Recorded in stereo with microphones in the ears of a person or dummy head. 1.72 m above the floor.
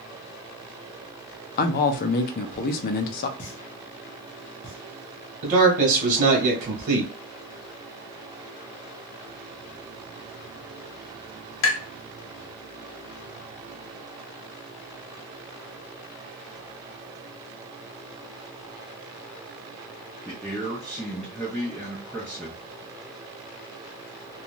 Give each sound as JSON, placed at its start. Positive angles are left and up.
{"t": 1.6, "sound": "a man speaking", "side_deg": 50, "distance_m": 0.5}
{"t": 3.4, "sound": "a pop", "side_deg": 40, "distance_m": 0.8}
{"t": 5.4, "sound": "a man speaking", "side_deg": -50, "distance_m": 1.7}
{"t": 11.6, "sound": "tapping", "side_deg": 75, "distance_m": 1.2}
{"t": 20.2, "sound": "a man speaking", "side_deg": 5, "distance_m": 0.6}